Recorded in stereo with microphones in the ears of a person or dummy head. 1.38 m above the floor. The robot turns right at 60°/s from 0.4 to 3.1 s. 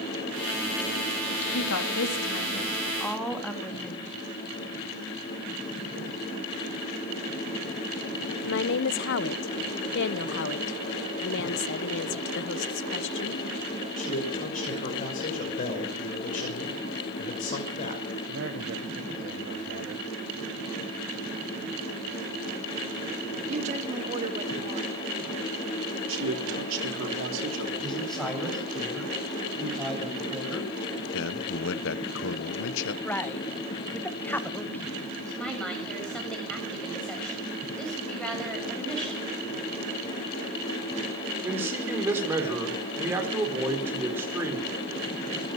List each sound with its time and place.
1.5 s a woman speaking: 80° left, 3 m; by 4.1 s 175° left, 3 m
8.4 s a woman speaking: 65° left (ahead or behind), 0.7 m
14.0 s a man speaking: 40° left (ahead or behind), 6 m
18.3 s a man speaking: 60° right (ahead or behind), 1.5 m
23.5 s a woman speaking: 45° right (ahead or behind), 2.5 m
26.1 s a man speaking: 80° right, 3.5 m
27.8 s a man speaking: 5° right (ahead or behind), 7.5 m
31.1 s a man speaking: 65° left (ahead or behind), 0.8 m
33.0 s a man speaking: 10° left (ahead or behind), 1.7 m
35.3 s a woman speaking: 5° left (ahead or behind), 7 m
41.4 s a man speaking: 20° right (ahead or behind), 4.5 m